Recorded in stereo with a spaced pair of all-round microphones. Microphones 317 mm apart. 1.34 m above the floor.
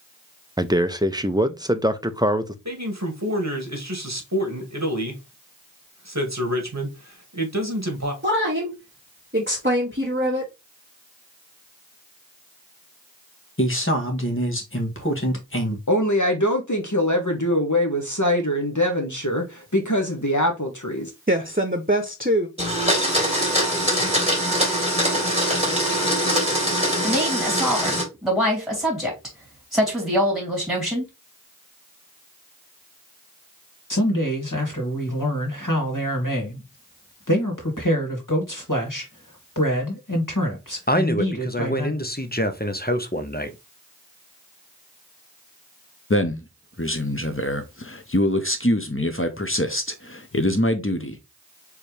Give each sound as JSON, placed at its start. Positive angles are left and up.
{"t": 0.6, "sound": "a man speaking", "side_deg": -15, "distance_m": 0.6}
{"t": 2.6, "sound": "a man speaking", "side_deg": -55, "distance_m": 1.8}
{"t": 8.2, "sound": "a woman speaking", "side_deg": -30, "distance_m": 2.0}
{"t": 13.6, "sound": "a man speaking", "side_deg": 40, "distance_m": 1.5}
{"t": 15.9, "sound": "a woman speaking", "side_deg": 65, "distance_m": 0.9}
{"t": 21.3, "sound": "a woman speaking", "side_deg": -30, "distance_m": 0.6}
{"t": 22.6, "sound": "a blender", "side_deg": -20, "distance_m": 2.5}
{"t": 27.0, "sound": "a woman speaking", "side_deg": 0, "distance_m": 3.0}
{"t": 33.9, "sound": "a man speaking", "side_deg": 75, "distance_m": 2.0}
{"t": 40.9, "sound": "a man speaking", "side_deg": 30, "distance_m": 0.7}
{"t": 46.1, "sound": "a man speaking", "side_deg": 40, "distance_m": 0.6}